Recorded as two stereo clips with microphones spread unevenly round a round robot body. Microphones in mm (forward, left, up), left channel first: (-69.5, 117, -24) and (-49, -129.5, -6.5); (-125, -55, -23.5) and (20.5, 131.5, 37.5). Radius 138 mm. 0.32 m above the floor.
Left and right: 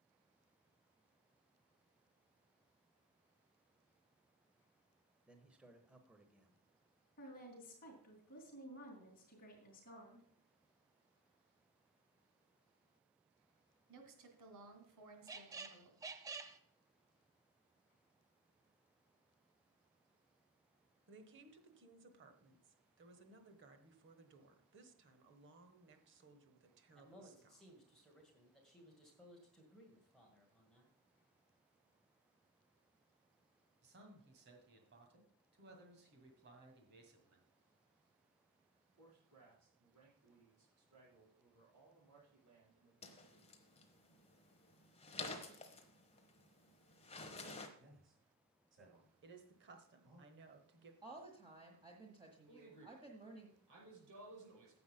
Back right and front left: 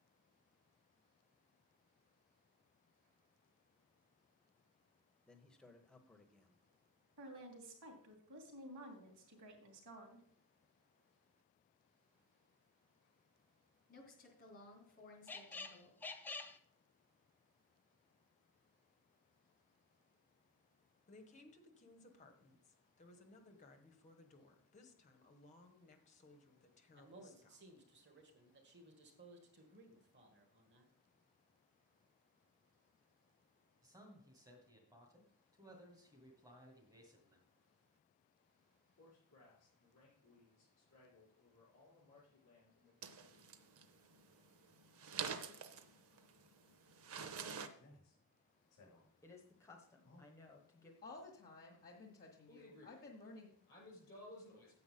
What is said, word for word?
Then he started upward again. Her land is spiked with glistening monuments to greatness gone. Noakes took the long, four-inch envelope. When they came to the king's apartments, there was another guard before the door, this time a long-necked soldier with a terrible scowl. At moments it seems to Sir Richmond that she was disposed to agree with father on that. To some he said he had bought it, to others he replied evasively. Coarse grass and rank weeds straggled over all the marshy land in the vicinity. Yes, said all. It is the custom, oh. I know, to give all the time I've been touching you. I've been learning. I'm as dull as an oyster.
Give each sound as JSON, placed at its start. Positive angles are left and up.
{"t": 5.3, "sound": "a man speaking", "azimuth_deg": -175, "distance_m": 0.9}
{"t": 7.2, "sound": "a woman speaking", "azimuth_deg": 40, "distance_m": 3.0}
{"t": 13.9, "sound": "a woman speaking", "azimuth_deg": -80, "distance_m": 2.5}
{"t": 15.3, "sound": "a squeak", "azimuth_deg": -155, "distance_m": 0.8}
{"t": 21.1, "sound": "a woman speaking", "azimuth_deg": -105, "distance_m": 1.4}
{"t": 26.9, "sound": "a man speaking", "azimuth_deg": 15, "distance_m": 1.8}
{"t": 33.8, "sound": "a man speaking", "azimuth_deg": -35, "distance_m": 2.0}
{"t": 39.0, "sound": "a man speaking", "azimuth_deg": -100, "distance_m": 6.5}
{"t": 43.0, "sound": "a whoosh", "azimuth_deg": 45, "distance_m": 0.8}
{"t": 47.8, "sound": "a man speaking", "azimuth_deg": -125, "distance_m": 6.0}
{"t": 49.2, "sound": "a woman speaking", "azimuth_deg": -80, "distance_m": 1.1}
{"t": 51.0, "sound": "a woman speaking", "azimuth_deg": -155, "distance_m": 1.6}
{"t": 52.5, "sound": "a man speaking", "azimuth_deg": -80, "distance_m": 6.5}